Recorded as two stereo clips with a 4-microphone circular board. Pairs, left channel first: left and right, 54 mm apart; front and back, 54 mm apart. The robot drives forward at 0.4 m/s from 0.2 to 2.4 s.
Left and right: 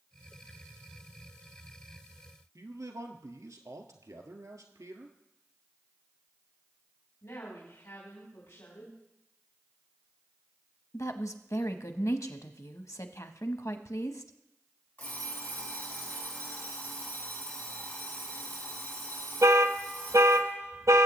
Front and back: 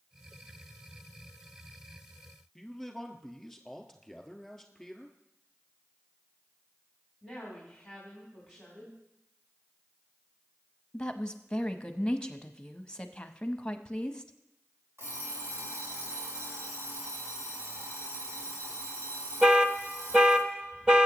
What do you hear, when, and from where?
2.5 s a man speaking: 90° right, 1.5 m
7.2 s a woman speaking: 95° left, 3.5 m
10.9 s a woman speaking: 70° left, 0.9 m
15.0 s an alarm clock: 145° left, 5 m
19.4 s an alarm: 110° right, 0.8 m